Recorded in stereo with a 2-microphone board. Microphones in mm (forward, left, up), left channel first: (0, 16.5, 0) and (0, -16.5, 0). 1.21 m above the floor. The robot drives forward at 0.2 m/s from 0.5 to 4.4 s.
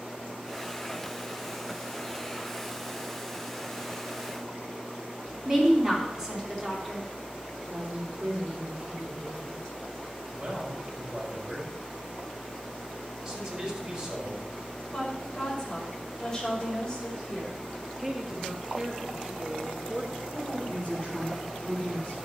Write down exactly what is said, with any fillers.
Maybe not, assented the doctor. Well, replied Edward, since it is to be so. But with God's help, there shall be no slip here. Katie did not care for the fortune. These are trying to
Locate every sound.
5.5 s a woman speaking: 15° right (ahead or behind), 3.5 m
7.7 s a woman speaking: 45° right (ahead or behind), 4.5 m
10.3 s a man speaking: 25° right (ahead or behind), 5 m
14.9 s a woman speaking: 20° left (ahead or behind), 5 m
18.0 s a woman speaking: 20° right (ahead or behind), 2.5 m
20.3 s a woman speaking: 5° left (ahead or behind), 6.5 m